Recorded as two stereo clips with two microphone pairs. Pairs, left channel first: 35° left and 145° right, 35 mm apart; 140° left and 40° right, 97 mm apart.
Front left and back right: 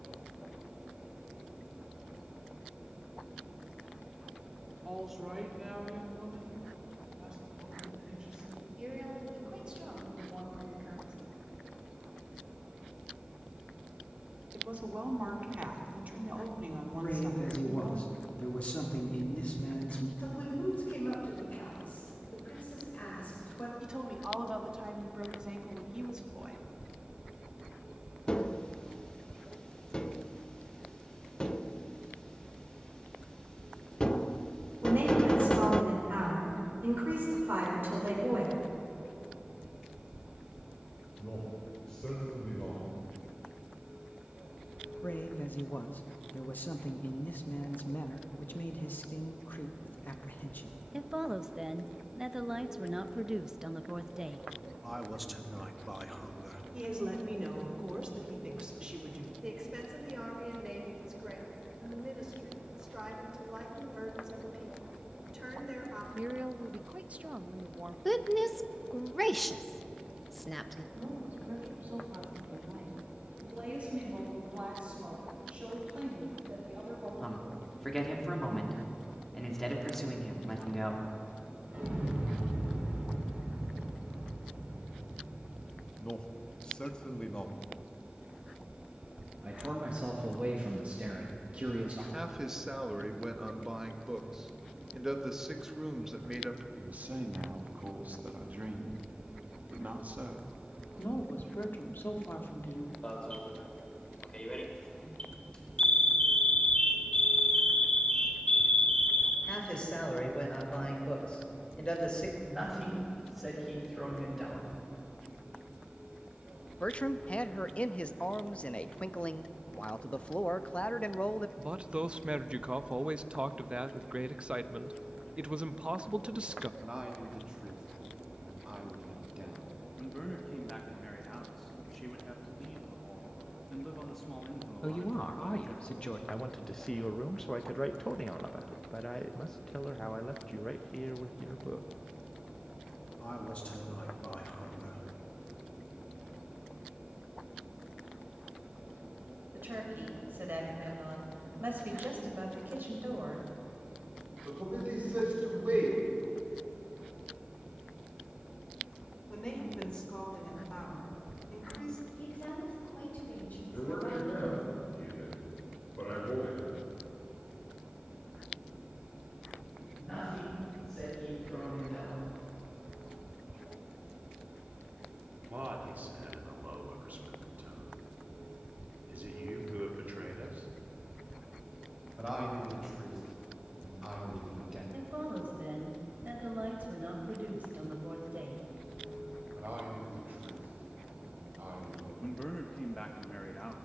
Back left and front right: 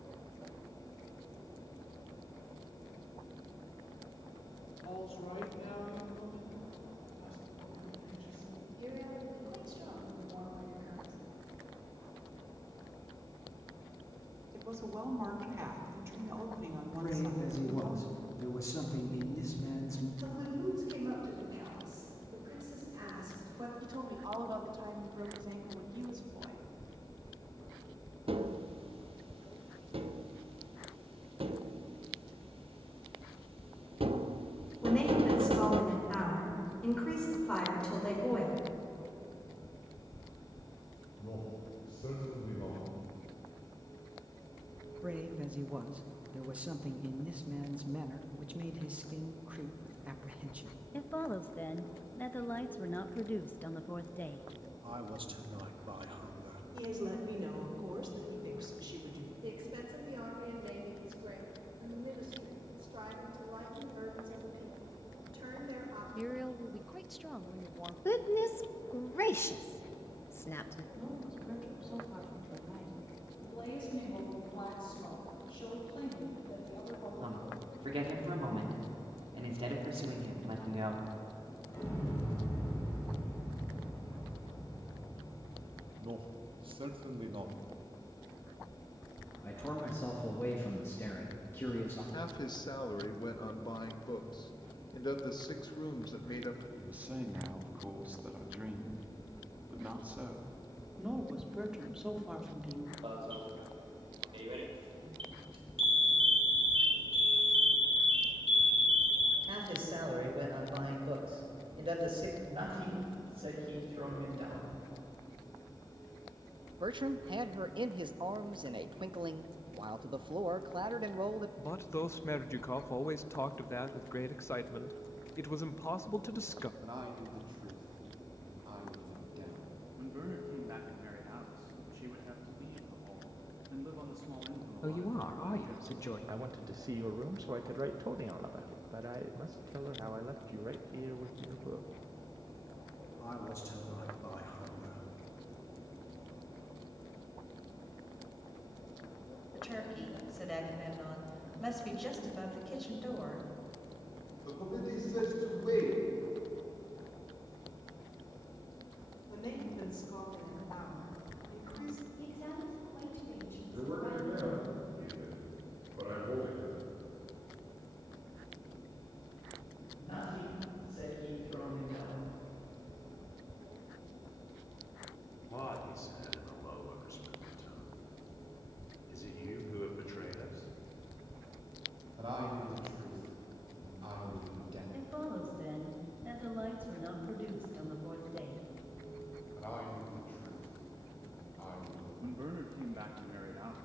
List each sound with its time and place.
4.8 s a woman speaking: 130° left, 1.8 m; by 8.7 s 155° left, 7 m
8.8 s a woman speaking: 80° right, 4.5 m
14.5 s a woman speaking: 105° right, 2 m
17.0 s a man speaking: 85° left, 1.9 m
20.2 s a woman speaking: straight ahead, 3.5 m
23.8 s a woman speaking: 80° right, 1.8 m
28.3 s tapping: 25° right, 0.5 m
34.8 s a woman speaking: 140° right, 3.5 m
41.2 s a man speaking: 105° left, 2.5 m
45.0 s a man speaking: 35° left, 0.9 m
50.9 s a woman speaking: 170° left, 0.6 m
54.8 s a man speaking: 55° right, 1.2 m
56.7 s a woman speaking: 80° right, 2.5 m
59.4 s a woman speaking: 70° right, 3 m
66.1 s a woman speaking: 135° right, 0.6 m
68.0 s a woman speaking: 125° left, 0.7 m
70.9 s a woman speaking: 120° right, 3.5 m
73.4 s a woman speaking: 170° left, 5.5 m
77.2 s a man speaking: 40° right, 2.5 m
81.7 s an explosion: 165° right, 6 m
86.0 s a man speaking: 25° right, 1.2 m
89.4 s a man speaking: 165° right, 1.5 m
92.1 s a man speaking: 150° left, 1.2 m
96.8 s a man speaking: 115° right, 1.5 m
101.0 s a woman speaking: 45° left, 1.5 m
103.0 s an alarm: 25° right, 1.8 m
109.5 s a man speaking: 20° right, 3 m
112.5 s a man speaking: 50° right, 4.5 m
116.8 s a man speaking: 15° right, 0.6 m
121.6 s a man speaking: straight behind, 0.5 m
126.8 s a man speaking: 80° right, 1.2 m
130.0 s a man speaking: 40° right, 1.1 m
134.8 s a woman speaking: 90° left, 0.7 m
136.3 s a man speaking: 30° right, 0.6 m
143.2 s a man speaking: 85° left, 1.7 m
149.5 s a woman speaking: 135° right, 3 m
154.4 s a man speaking: 175° right, 4 m
159.3 s a woman speaking: 100° left, 3.5 m
162.2 s a woman speaking: 75° left, 5.5 m
163.7 s a man speaking: 10° right, 3.5 m
170.0 s a man speaking: 115° left, 6.5 m
175.5 s a man speaking: 165° right, 2 m
182.2 s a man speaking: 65° right, 5 m
184.9 s a woman speaking: 110° right, 3.5 m
189.6 s a man speaking: 155° right, 4 m
192.2 s a man speaking: 25° right, 0.9 m